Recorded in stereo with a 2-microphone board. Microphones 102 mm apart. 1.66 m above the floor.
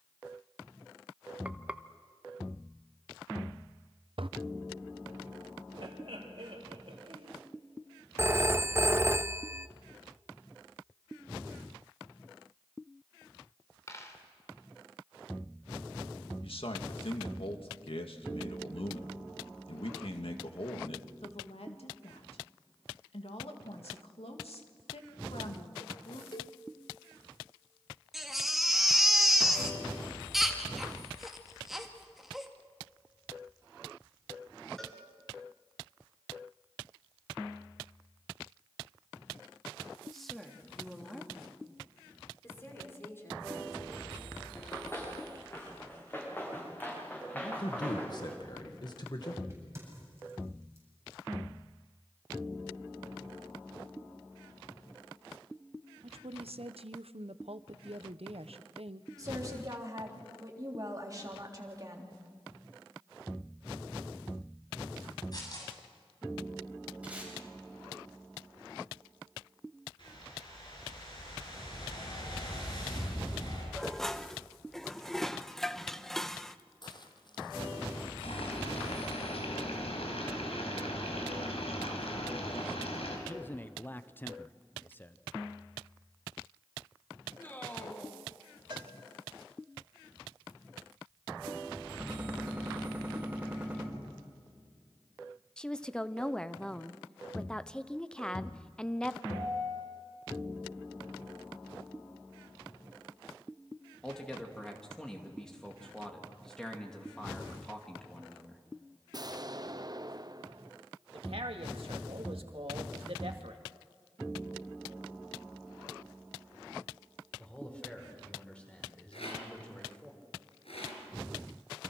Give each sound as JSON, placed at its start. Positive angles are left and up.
{"t": 1.4, "sound": "frying", "side_deg": -15, "distance_m": 0.9}
{"t": 4.2, "sound": "a toilet flushing", "side_deg": -60, "distance_m": 0.6}
{"t": 5.7, "sound": "laughter", "side_deg": -65, "distance_m": 3.5}
{"t": 8.2, "sound": "a phone ringing", "side_deg": -25, "distance_m": 0.5}
{"t": 13.9, "sound": "a dropped coin", "side_deg": 30, "distance_m": 3.0}
{"t": 16.4, "sound": "a man speaking", "side_deg": 65, "distance_m": 2.0}
{"t": 21.2, "sound": "a woman speaking", "side_deg": 85, "distance_m": 2.5}
{"t": 26.3, "sound": "a cowbell", "side_deg": 50, "distance_m": 1.6}
{"t": 28.1, "sound": "a baby crying", "side_deg": 0, "distance_m": 1.9}
{"t": 34.8, "sound": "a cowbell", "side_deg": 5, "distance_m": 4.5}
{"t": 40.1, "sound": "a woman speaking", "side_deg": 5, "distance_m": 2.5}
{"t": 42.4, "sound": "a woman speaking", "side_deg": 25, "distance_m": 5.5}
{"t": 44.5, "sound": "running footsteps", "side_deg": 25, "distance_m": 6.5}
{"t": 47.3, "sound": "a man speaking", "side_deg": 45, "distance_m": 1.8}
{"t": 49.5, "sound": "a crack", "side_deg": -30, "distance_m": 8.0}
{"t": 56.0, "sound": "a woman speaking", "side_deg": -80, "distance_m": 0.9}
{"t": 59.2, "sound": "a woman speaking", "side_deg": -35, "distance_m": 3.5}
{"t": 65.3, "sound": "tearing paper", "side_deg": 40, "distance_m": 8.5}
{"t": 67.0, "sound": "tape being pulled", "side_deg": -15, "distance_m": 8.0}
{"t": 70.0, "sound": "a whoosh", "side_deg": 55, "distance_m": 9.5}
{"t": 73.8, "sound": "dishes clattering", "side_deg": 5, "distance_m": 0.7}
{"t": 76.8, "sound": "footsteps", "side_deg": 45, "distance_m": 2.5}
{"t": 78.2, "sound": "boiling", "side_deg": 75, "distance_m": 5.0}
{"t": 83.3, "sound": "a man speaking", "side_deg": 20, "distance_m": 0.8}
{"t": 87.4, "sound": "a man speaking", "side_deg": 20, "distance_m": 2.0}
{"t": 88.7, "sound": "a cowbell", "side_deg": -50, "distance_m": 3.0}
{"t": 92.0, "sound": "a gunshot", "side_deg": -15, "distance_m": 4.5}
{"t": 95.6, "sound": "a woman speaking", "side_deg": 10, "distance_m": 0.8}
{"t": 99.3, "sound": "a piano", "side_deg": 45, "distance_m": 5.5}
{"t": 104.0, "sound": "a man speaking", "side_deg": 5, "distance_m": 2.0}
{"t": 109.1, "sound": "an explosion", "side_deg": -45, "distance_m": 0.6}
{"t": 111.1, "sound": "a man speaking", "side_deg": -70, "distance_m": 2.0}
{"t": 117.4, "sound": "a man speaking", "side_deg": 10, "distance_m": 5.5}
{"t": 119.1, "sound": "a rattle", "side_deg": 70, "distance_m": 5.0}